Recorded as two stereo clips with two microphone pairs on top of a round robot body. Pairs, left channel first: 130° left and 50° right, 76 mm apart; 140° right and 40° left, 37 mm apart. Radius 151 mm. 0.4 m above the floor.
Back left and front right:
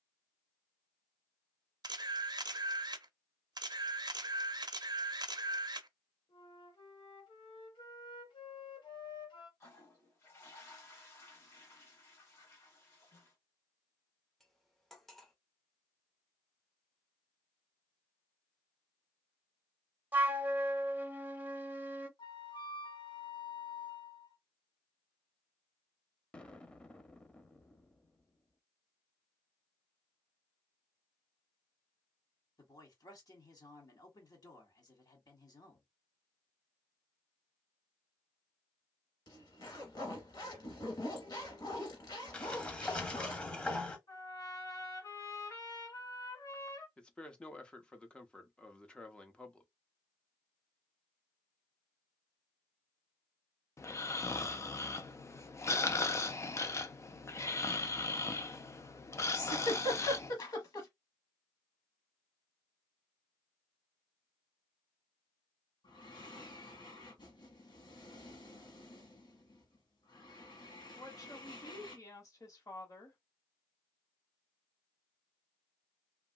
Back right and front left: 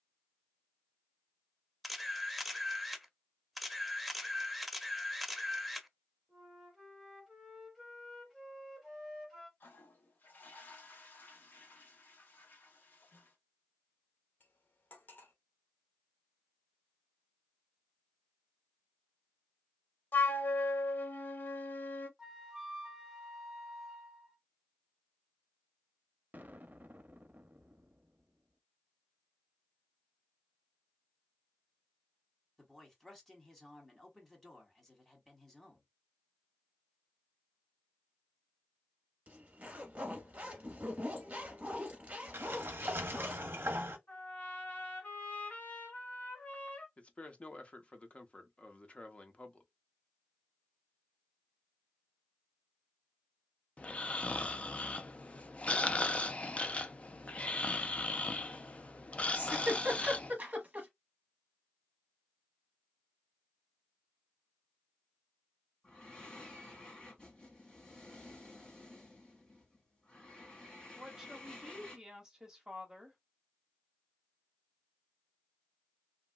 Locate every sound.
1.8 s a camera shutter: 50° right, 0.6 m
6.3 s a flute: 135° left, 1.3 m
9.6 s a toilet flushing: 170° right, 1.0 m
14.4 s cutlery clinking: 140° right, 1.0 m
20.1 s a flute: 115° right, 0.7 m
22.2 s a flute: 125° left, 0.7 m
26.3 s an explosion: 55° left, 0.7 m
32.6 s a man speaking: 145° left, 1.7 m
39.3 s a zipper: 95° left, 0.8 m
42.3 s a sliding door: 55° left, 0.6 m
44.1 s a trumpet: 175° left, 2 m
47.0 s a man speaking: 155° right, 0.9 m
53.8 s snoring: straight behind, 0.6 m
59.3 s a giggle: 90° left, 0.9 m
65.8 s breathing: 155° left, 1.0 m
71.0 s a woman speaking: 115° left, 1.3 m